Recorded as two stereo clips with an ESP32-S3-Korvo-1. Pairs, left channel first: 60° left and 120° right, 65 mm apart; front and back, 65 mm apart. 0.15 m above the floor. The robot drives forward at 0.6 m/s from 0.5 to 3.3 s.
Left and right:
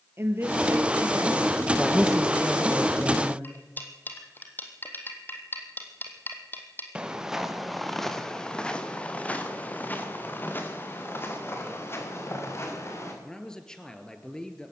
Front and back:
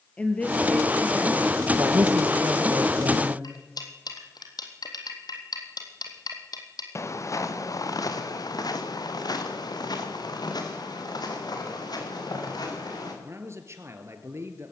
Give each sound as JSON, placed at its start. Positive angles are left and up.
{"t": 0.2, "sound": "a woman speaking", "azimuth_deg": -70, "distance_m": 3.5}
{"t": 1.8, "sound": "a man speaking", "azimuth_deg": 150, "distance_m": 8.5}
{"t": 3.4, "sound": "cutlery clinking", "azimuth_deg": 0, "distance_m": 3.0}
{"t": 7.0, "sound": "footsteps", "azimuth_deg": -45, "distance_m": 2.5}
{"t": 13.2, "sound": "a man speaking", "azimuth_deg": 140, "distance_m": 3.0}